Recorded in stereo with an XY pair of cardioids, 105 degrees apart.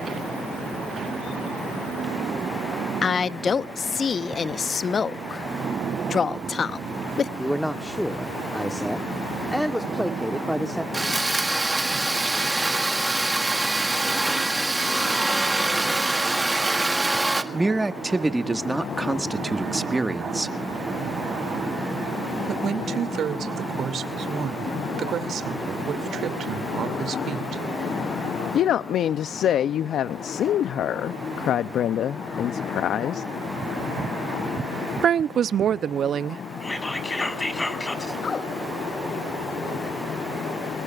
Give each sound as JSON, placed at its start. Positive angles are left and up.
{"t": 3.0, "sound": "a woman speaking", "azimuth_deg": 35, "distance_m": 0.9}
{"t": 7.4, "sound": "a man speaking", "azimuth_deg": 0, "distance_m": 1.1}
{"t": 10.9, "sound": "sawing", "azimuth_deg": -15, "distance_m": 1.6}
{"t": 17.5, "sound": "a man speaking", "azimuth_deg": -20, "distance_m": 1.6}
{"t": 22.5, "sound": "a woman speaking", "azimuth_deg": -60, "distance_m": 2.5}
{"t": 28.6, "sound": "a woman speaking", "azimuth_deg": 65, "distance_m": 0.5}
{"t": 35.0, "sound": "a woman speaking", "azimuth_deg": -60, "distance_m": 0.6}
{"t": 36.6, "sound": "whispering", "azimuth_deg": 15, "distance_m": 6.5}
{"t": 38.2, "sound": "a woman speaking", "azimuth_deg": 40, "distance_m": 2.5}